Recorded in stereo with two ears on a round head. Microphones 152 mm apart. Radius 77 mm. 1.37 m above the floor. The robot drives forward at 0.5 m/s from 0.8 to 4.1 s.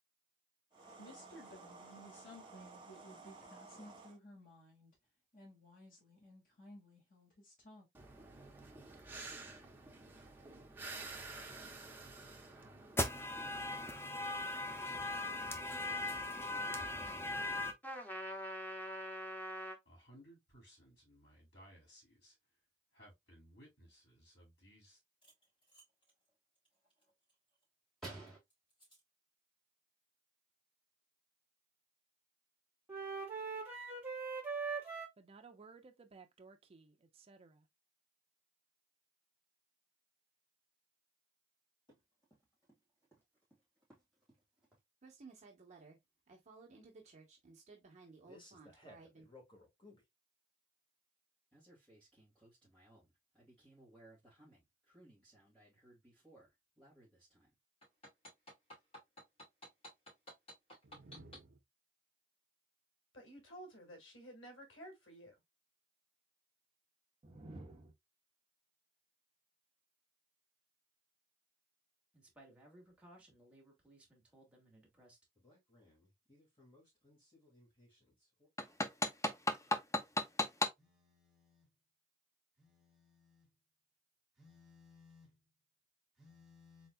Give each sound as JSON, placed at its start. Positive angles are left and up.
{"t": 1.0, "sound": "a woman speaking", "side_deg": 75, "distance_m": 1.6}
{"t": 8.0, "sound": "breathing", "side_deg": -15, "distance_m": 0.9}
{"t": 13.0, "sound": "an alarm", "side_deg": 15, "distance_m": 0.6}
{"t": 17.8, "sound": "a trumpet", "side_deg": 10, "distance_m": 0.9}
{"t": 19.9, "sound": "a man speaking", "side_deg": 70, "distance_m": 3.0}
{"t": 25.2, "sound": "cutlery clinking", "side_deg": 30, "distance_m": 3.0}
{"t": 28.0, "sound": "a door slam", "side_deg": 0, "distance_m": 3.0}
{"t": 32.9, "sound": "a flute", "side_deg": -15, "distance_m": 1.7}
{"t": 35.2, "sound": "a woman speaking", "side_deg": -35, "distance_m": 0.8}
{"t": 41.9, "sound": "running footsteps", "side_deg": 25, "distance_m": 3.0}
{"t": 45.0, "sound": "a woman speaking", "side_deg": -45, "distance_m": 1.3}
{"t": 48.3, "sound": "a man speaking", "side_deg": 30, "distance_m": 1.8}
{"t": 51.5, "sound": "a man speaking", "side_deg": 5, "distance_m": 2.0}
{"t": 57.8, "sound": "hammering", "side_deg": 35, "distance_m": 3.0}
{"t": 60.8, "sound": "a whoosh", "side_deg": -65, "distance_m": 0.8}
{"t": 63.1, "sound": "a woman speaking", "side_deg": 80, "distance_m": 2.0}
{"t": 67.2, "sound": "a whoosh", "side_deg": -35, "distance_m": 1.1}
{"t": 72.1, "sound": "a man speaking", "side_deg": -10, "distance_m": 2.0}
{"t": 75.3, "sound": "a man speaking", "side_deg": 35, "distance_m": 2.0}
{"t": 78.6, "sound": "hammering", "side_deg": 15, "distance_m": 0.6}
{"t": 80.8, "sound": "a phone buzzing", "side_deg": -5, "distance_m": 1.5}